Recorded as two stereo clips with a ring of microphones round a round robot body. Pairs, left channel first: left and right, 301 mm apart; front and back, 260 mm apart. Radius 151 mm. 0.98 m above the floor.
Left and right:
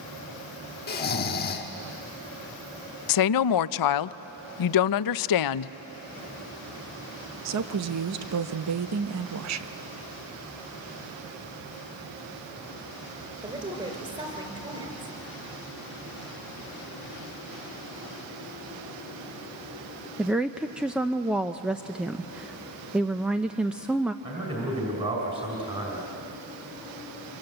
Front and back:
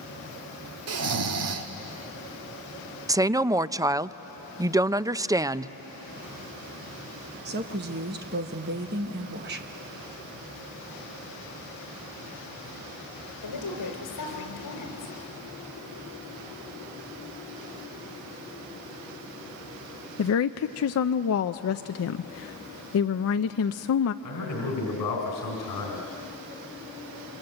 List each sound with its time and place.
0.9 s snoring: 150° left, 1.3 m
3.1 s a woman speaking: 100° left, 0.5 m
7.5 s a woman speaking: 125° right, 1.0 m
13.4 s a woman speaking: 15° right, 4.5 m
20.2 s a woman speaking: 5° right, 0.5 m
24.2 s a man speaking: 15° right, 4 m